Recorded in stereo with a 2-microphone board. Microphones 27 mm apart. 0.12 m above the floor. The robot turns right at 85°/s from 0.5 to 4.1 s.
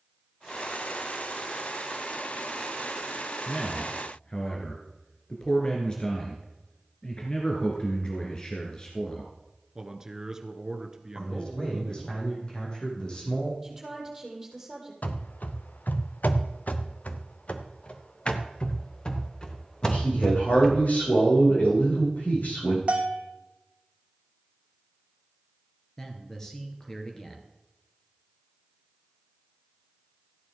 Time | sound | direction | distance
3.5 | a man speaking | 75° left | 2 m
9.8 | a man speaking | 20° right (ahead or behind) | 1.5 m
11.2 | a man speaking | 35° left (ahead or behind) | 5.5 m
13.6 | a woman speaking | 10° right (ahead or behind) | 4.5 m
15.0 | running footsteps | 70° left (ahead or behind) | 1.3 m
19.8 | a man speaking | 70° left (ahead or behind) | 7.5 m
22.9 | a bell | 50° right (ahead or behind) | 1.2 m
26.0 | a man speaking | 20° left (ahead or behind) | 2.5 m